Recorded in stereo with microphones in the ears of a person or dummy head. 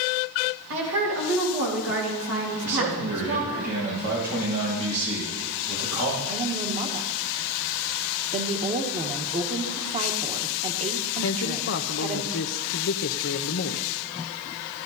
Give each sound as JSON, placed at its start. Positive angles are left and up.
{"t": 0.7, "sound": "a woman speaking", "side_deg": -85, "distance_m": 3.0}
{"t": 2.6, "sound": "a man speaking", "side_deg": -80, "distance_m": 7.5}
{"t": 6.3, "sound": "a woman speaking", "side_deg": -35, "distance_m": 1.4}
{"t": 11.2, "sound": "a man speaking", "side_deg": 70, "distance_m": 0.8}